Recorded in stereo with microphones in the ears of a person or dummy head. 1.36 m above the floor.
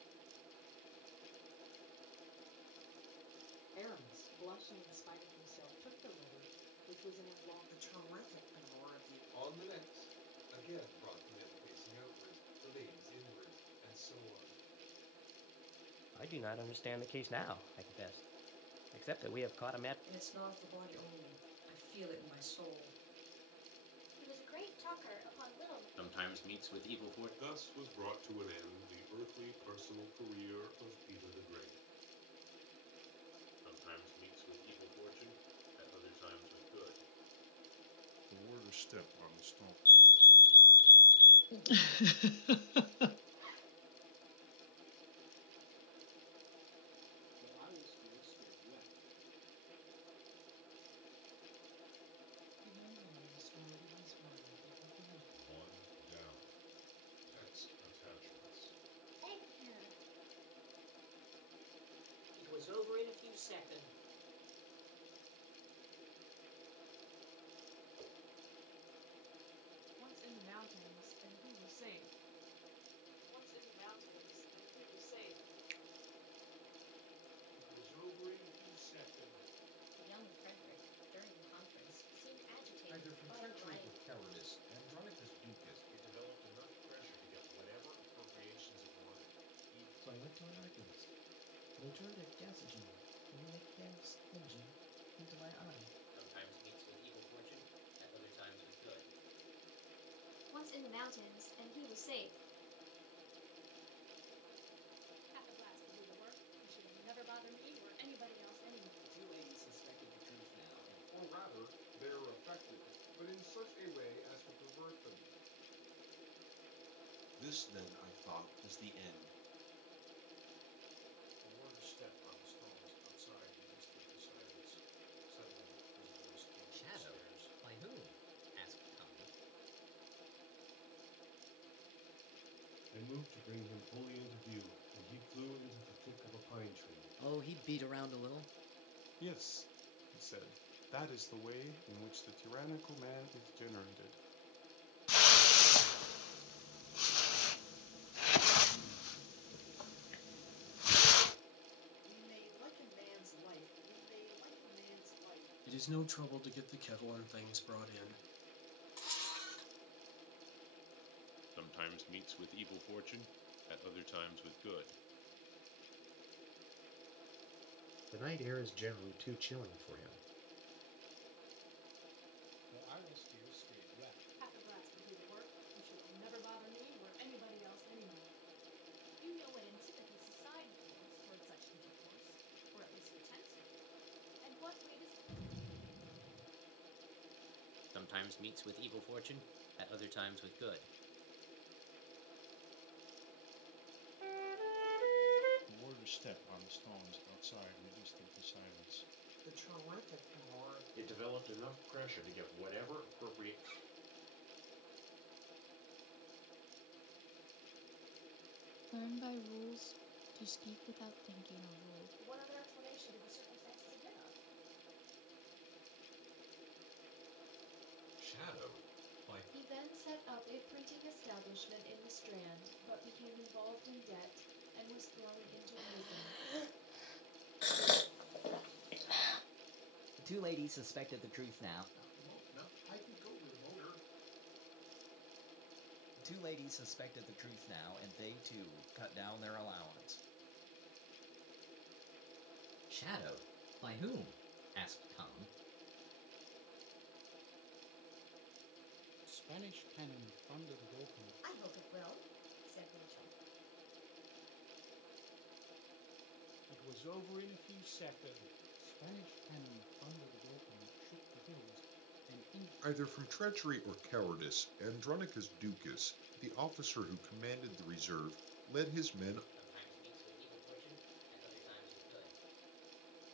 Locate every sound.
3.8 s a woman speaking: 20° left (ahead or behind), 2.5 m
7.7 s a woman speaking: 85° left, 2.5 m
9.3 s a woman speaking: 40° left (ahead or behind), 3.5 m
16.1 s a man speaking: 10° left (ahead or behind), 0.6 m
20.1 s a woman speaking: 80° right, 3 m
24.2 s a woman speaking: 30° left (ahead or behind), 3 m
26.0 s a man speaking: 85° left, 2 m
27.4 s a man speaking: 75° right (ahead or behind), 2.5 m
33.6 s a man speaking: 75° left (ahead or behind), 4 m
38.3 s a man speaking: 70° right (ahead or behind), 1.0 m
39.9 s a fire alarm: 15° left (ahead or behind), 0.8 m
41.5 s a giggle: 50° left (ahead or behind), 0.5 m
43.3 s a zipper: 10° right (ahead or behind), 1.2 m
47.4 s a man speaking: 50° right (ahead or behind), 2.5 m
52.6 s a woman speaking: 70° right (ahead or behind), 2 m
55.3 s a man speaking: 45° left (ahead or behind), 4.5 m
59.2 s a child speaking: 25° right (ahead or behind), 0.7 m
62.4 s a man speaking: 75° right (ahead or behind), 3 m
68.0 s a whoosh: 20° right (ahead or behind), 1.2 m
70.0 s a woman speaking: 15° right (ahead or behind), 1.5 m
73.3 s a woman speaking: 40° left (ahead or behind), 4.5 m
75.7 s a finger snap: 65° right (ahead or behind), 0.8 m
77.5 s a man speaking: 55° left (ahead or behind), 4 m
80.0 s a woman speaking: 45° left (ahead or behind), 3.5 m
82.9 s a man speaking: 5° left (ahead or behind), 2.5 m
85.9 s a man speaking: 70° right (ahead or behind), 3 m
90.0 s a man speaking: 10° left (ahead or behind), 2 m
96.2 s a man speaking: 60° left (ahead or behind), 3 m
100.5 s a woman speaking: 80° left, 3 m
105.3 s a woman speaking: 60° right (ahead or behind), 1.7 m
109.0 s a man speaking: 50° left (ahead or behind), 2.5 m
111.1 s a man speaking: 65° left (ahead or behind), 3.5 m
117.4 s a man speaking: 70° right (ahead or behind), 1.5 m
121.4 s a man speaking: 70° right (ahead or behind), 3 m
126.7 s a man speaking: 15° right (ahead or behind), 1.0 m
132.9 s a man speaking: 35° left (ahead or behind), 1.9 m
137.2 s a man speaking: 65° left (ahead or behind), 0.7 m
139.2 s a man speaking: 30° left (ahead or behind), 0.9 m
145.1 s a whoosh: 85° left, 0.6 m
152.0 s a man speaking: 55° left (ahead or behind), 3 m
153.8 s a man speaking: 55° left (ahead or behind), 4 m
155.7 s a man speaking: 80° left, 1.0 m
159.0 s a camera shutter: 25° left (ahead or behind), 3.5 m
161.6 s a man speaking: 65° left (ahead or behind), 0.6 m
168.1 s a man speaking: 5° right (ahead or behind), 0.9 m
172.7 s a man speaking: 40° right (ahead or behind), 1.8 m
174.4 s a woman speaking: 50° right (ahead or behind), 2 m
179.2 s a woman speaking: 15° left (ahead or behind), 1.6 m
185.3 s an explosion: 65° left (ahead or behind), 3 m
187.9 s a man speaking: 70° right (ahead or behind), 0.8 m
194.2 s a flute: 35° right (ahead or behind), 0.8 m
195.7 s a man speaking: 45° left (ahead or behind), 1.0 m
199.4 s a woman speaking: 40° right (ahead or behind), 1.8 m
200.9 s a man speaking: 35° right (ahead or behind), 2.0 m
203.6 s a zipper: 65° right (ahead or behind), 2 m
208.9 s a woman speaking: 25° left (ahead or behind), 0.5 m
212.2 s a woman speaking: 5° left (ahead or behind), 1.4 m
218.2 s a man speaking: 60° right (ahead or behind), 2.5 m
219.5 s a woman speaking: 60° right (ahead or behind), 2.5 m
225.8 s breathing: centre (ahead or behind), 1.3 m
227.6 s a gasp: 30° left (ahead or behind), 0.9 m
230.2 s a man speaking: 15° right (ahead or behind), 0.7 m
231.9 s a man speaking: 50° left (ahead or behind), 3.5 m
236.2 s a man speaking: 20° left (ahead or behind), 0.9 m
242.9 s a man speaking: 70° right (ahead or behind), 1.2 m
249.3 s a man speaking: 35° right (ahead or behind), 0.9 m
251.4 s a woman speaking: 80° left, 1.9 m
256.7 s a man speaking: 25° left (ahead or behind), 1.0 m
258.8 s a man speaking: 60° left (ahead or behind), 0.7 m
262.8 s a man speaking: 65° right (ahead or behind), 0.8 m
269.6 s a man speaking: 45° left (ahead or behind), 4.5 m